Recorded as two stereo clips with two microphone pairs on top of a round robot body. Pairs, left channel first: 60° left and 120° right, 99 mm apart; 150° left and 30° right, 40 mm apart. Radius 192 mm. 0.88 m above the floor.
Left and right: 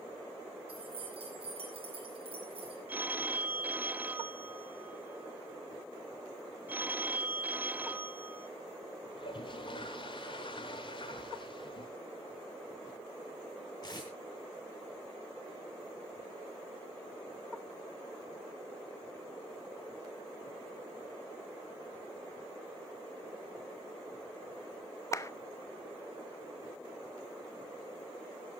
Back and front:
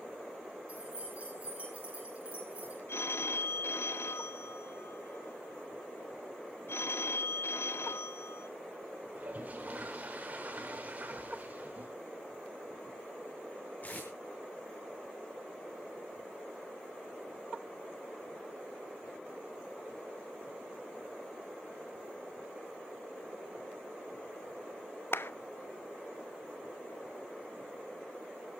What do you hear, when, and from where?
0.7 s keys jangling: 90° right, 5.5 m
2.9 s a phone ringing: 165° left, 0.8 m
9.1 s a toilet flushing: 15° left, 0.8 m
13.8 s tape being pulled: 95° left, 0.5 m
25.1 s a clap: 120° left, 0.8 m